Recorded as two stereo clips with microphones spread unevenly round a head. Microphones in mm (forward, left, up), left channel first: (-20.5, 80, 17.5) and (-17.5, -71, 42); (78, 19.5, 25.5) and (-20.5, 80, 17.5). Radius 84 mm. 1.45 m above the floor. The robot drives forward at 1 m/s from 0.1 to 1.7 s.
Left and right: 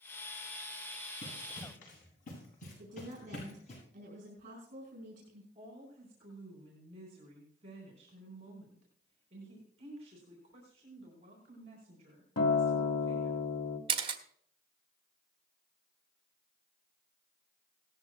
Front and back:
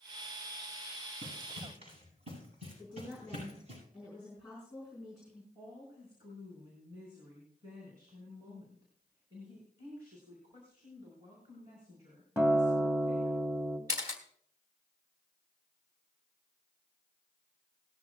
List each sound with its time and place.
1.2 s running footsteps: 110° left, 8.5 m; by 3.8 s 135° left, 9 m
2.8 s a woman speaking: 125° right, 4.5 m
5.5 s a woman speaking: 140° right, 4 m
12.4 s a guitar: 75° left, 1.6 m
13.9 s a camera shutter: 140° right, 1.4 m